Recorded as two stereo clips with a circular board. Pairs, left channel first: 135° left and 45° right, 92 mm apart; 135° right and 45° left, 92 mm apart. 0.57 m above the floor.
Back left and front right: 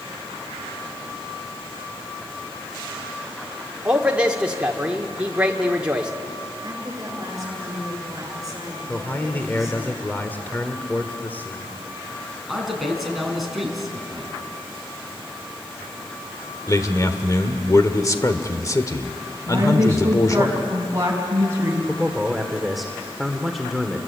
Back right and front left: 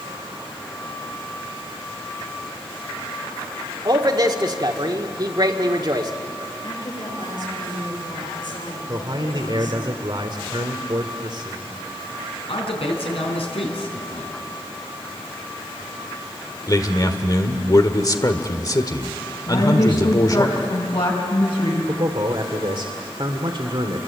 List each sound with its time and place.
3.9 s a man speaking: 30° left, 1.8 m
6.6 s a woman speaking: 100° right, 7.5 m
8.9 s a man speaking: 70° left, 1.8 m
12.5 s a man speaking: 135° right, 5 m
16.7 s a man speaking: 175° right, 1.7 m
19.5 s a woman speaking: 105° right, 5 m
21.9 s a man speaking: 45° left, 1.8 m